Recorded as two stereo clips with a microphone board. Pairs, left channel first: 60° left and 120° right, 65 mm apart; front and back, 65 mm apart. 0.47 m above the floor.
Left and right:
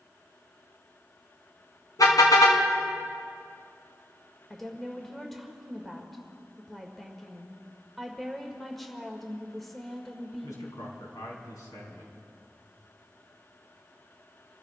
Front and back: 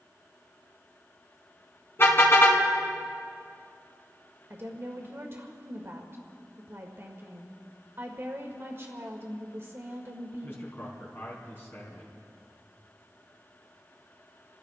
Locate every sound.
2.0 s a car horn: 50° left, 2.5 m
4.5 s a woman speaking: 150° left, 1.8 m
10.4 s a man speaking: 50° left, 4.5 m